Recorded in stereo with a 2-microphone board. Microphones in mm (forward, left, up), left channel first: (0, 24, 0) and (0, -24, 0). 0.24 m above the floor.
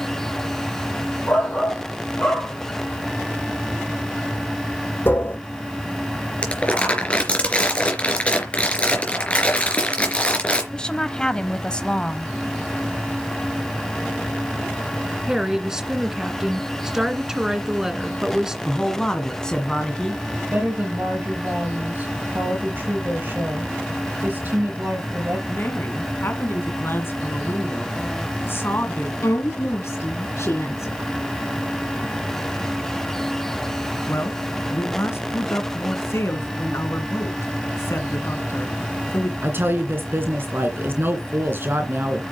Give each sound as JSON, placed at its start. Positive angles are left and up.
{"t": 1.3, "sound": "a shout", "side_deg": 35, "distance_m": 6.0}
{"t": 5.0, "sound": "tapping", "side_deg": 45, "distance_m": 6.5}
{"t": 6.4, "sound": "crumpling", "side_deg": 25, "distance_m": 3.5}
{"t": 10.7, "sound": "a woman speaking", "side_deg": 20, "distance_m": 1.1}
{"t": 15.3, "sound": "a woman speaking", "side_deg": -10, "distance_m": 2.0}
{"t": 18.6, "sound": "a man speaking", "side_deg": 15, "distance_m": 2.0}
{"t": 20.5, "sound": "a woman speaking", "side_deg": -40, "distance_m": 6.0}
{"t": 25.5, "sound": "a woman speaking", "side_deg": 50, "distance_m": 2.5}
{"t": 29.2, "sound": "a woman speaking", "side_deg": 60, "distance_m": 4.0}
{"t": 34.1, "sound": "a man speaking", "side_deg": 60, "distance_m": 3.0}
{"t": 39.4, "sound": "a woman speaking", "side_deg": -45, "distance_m": 2.5}